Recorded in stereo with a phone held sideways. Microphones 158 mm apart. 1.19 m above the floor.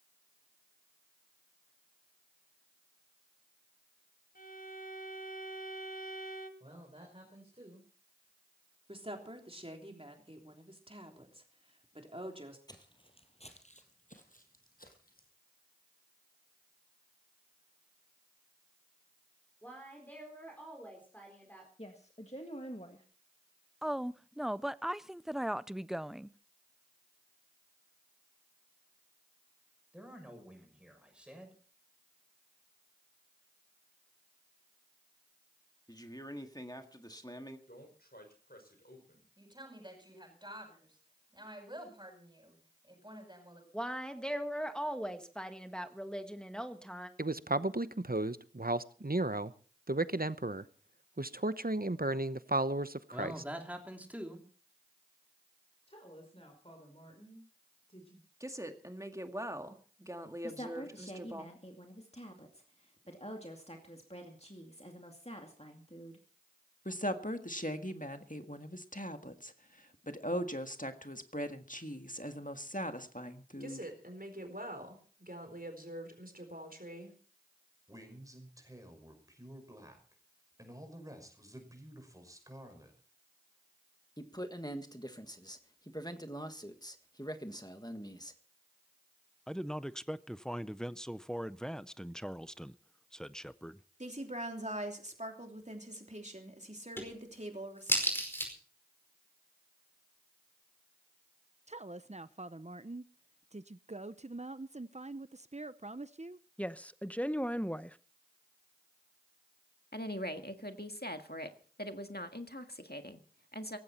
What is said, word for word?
Well, that happens too. For supper, the Shaggy Man ate one of his tablets, but Ojo's Why, they were always fighting about... Yes, a genuine wife. Oh, no, but I think that I ought to be going. There are no women here, I said. Did you hear anything after the slamming? Don't try to press it open. You tell me that you have daughters. Now I will pardon you, if one of them will... Why, there were always fighting about religion in old times. It was probably composed whilst Nero, the wicked emperor, was torturing and burning the followers of Christ. Well, that happens too. Tell us now, Father Martin. Did you kiss it and make it well? Gallantly observed Mister Ball. Shaggy ate one of his tablets, but Ojo stuck to his bread and cheese as the most satisfying food. For supper, the Shaggy Man ate one of his tablets, but Ojo stuck to his bread and cheese as the most satisfying food. Kiss it and make it well, gallantly observed Mister Balltree. Wings and tail were pure black, and all the rest was a beautiful scarlet. He put an end to differences. He prevented lawsuits. He reconciled enemies. I did not expect to find events so far advanced in Charleston, said Shepard. Stacy Brown's eyes sparkled with anticipation as he surveyed the table. Tell us now, Father Martin. Did you go to the mountains and find what the Spirit promised you? Yes, a genuine wife. At any rate, it could be said for it that it was not intoxicating, and so...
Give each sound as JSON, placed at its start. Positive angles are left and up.
{"t": 4.3, "sound": "a violin", "side_deg": 65, "distance_m": 1.8}
{"t": 6.6, "sound": "a man speaking", "side_deg": -40, "distance_m": 4.0}
{"t": 8.9, "sound": "a woman speaking", "side_deg": -35, "distance_m": 3.5}
{"t": 12.7, "sound": "footsteps", "side_deg": 25, "distance_m": 2.0}
{"t": 19.6, "sound": "a woman speaking", "side_deg": 10, "distance_m": 4.0}
{"t": 21.8, "sound": "a woman speaking", "side_deg": 45, "distance_m": 1.6}
{"t": 23.8, "sound": "a woman speaking", "side_deg": 0, "distance_m": 0.5}
{"t": 29.9, "sound": "a man speaking", "side_deg": -5, "distance_m": 6.5}
{"t": 35.9, "sound": "a man speaking", "side_deg": 25, "distance_m": 1.8}
{"t": 37.7, "sound": "a man speaking", "side_deg": 80, "distance_m": 5.5}
{"t": 39.4, "sound": "a woman speaking", "side_deg": -25, "distance_m": 9.0}
{"t": 43.7, "sound": "a woman speaking", "side_deg": 5, "distance_m": 1.6}
{"t": 47.2, "sound": "a man speaking", "side_deg": -70, "distance_m": 0.9}
{"t": 53.1, "sound": "a man speaking", "side_deg": -10, "distance_m": 3.0}
{"t": 55.9, "sound": "a woman speaking", "side_deg": 40, "distance_m": 3.5}
{"t": 58.4, "sound": "a woman speaking", "side_deg": -20, "distance_m": 2.0}
{"t": 60.4, "sound": "a woman speaking", "side_deg": 40, "distance_m": 2.5}
{"t": 66.8, "sound": "a woman speaking", "side_deg": 55, "distance_m": 1.7}
{"t": 73.6, "sound": "a woman speaking", "side_deg": -65, "distance_m": 4.0}
{"t": 77.9, "sound": "a man speaking", "side_deg": -20, "distance_m": 5.5}
{"t": 84.2, "sound": "a man speaking", "side_deg": 25, "distance_m": 1.7}
{"t": 89.5, "sound": "a man speaking", "side_deg": 5, "distance_m": 0.5}
{"t": 94.0, "sound": "a woman speaking", "side_deg": -45, "distance_m": 3.0}
{"t": 97.0, "sound": "a crack", "side_deg": 15, "distance_m": 5.0}
{"t": 101.7, "sound": "a woman speaking", "side_deg": -45, "distance_m": 0.6}
{"t": 106.6, "sound": "a woman speaking", "side_deg": 10, "distance_m": 0.5}
{"t": 109.9, "sound": "a woman speaking", "side_deg": 90, "distance_m": 1.7}